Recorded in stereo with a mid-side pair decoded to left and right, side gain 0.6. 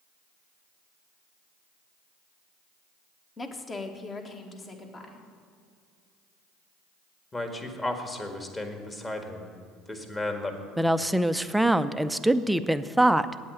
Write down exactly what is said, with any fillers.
Next day, Pierre came to say goodbye. My chief officer was standing beside him. This man let me... But Alcinous frowned and stood deep in thought.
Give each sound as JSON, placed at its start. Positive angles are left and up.
{"t": 3.4, "sound": "a woman speaking", "azimuth_deg": 20, "distance_m": 1.2}
{"t": 7.3, "sound": "a man speaking", "azimuth_deg": 20, "distance_m": 1.9}
{"t": 10.8, "sound": "a woman speaking", "azimuth_deg": -5, "distance_m": 0.6}